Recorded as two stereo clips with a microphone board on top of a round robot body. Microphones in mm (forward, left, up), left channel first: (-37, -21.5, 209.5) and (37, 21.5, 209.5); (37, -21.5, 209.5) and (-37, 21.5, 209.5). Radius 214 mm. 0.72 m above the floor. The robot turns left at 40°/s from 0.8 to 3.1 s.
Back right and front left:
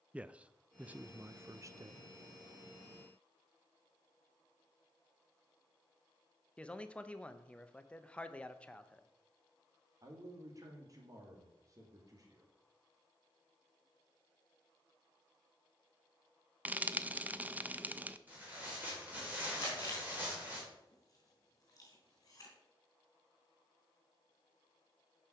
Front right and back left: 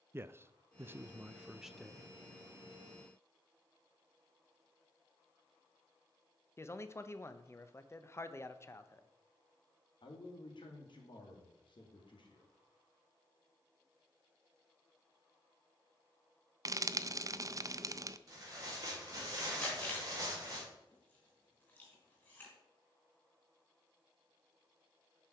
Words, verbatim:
Yes, this is my first day. He is only twenty-one, he reflected, hardly out of childhood. I will return tomorrow, said Bertuccio.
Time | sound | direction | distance
0.1 | a man speaking | 100° left | 0.5 m
6.6 | a man speaking | 80° right | 0.9 m
10.0 | a man speaking | 15° right | 2 m
16.6 | frying | 100° left | 0.5 m
18.3 | tearing paper | 100° left | 3 m
19.6 | chewing | 100° right | 3 m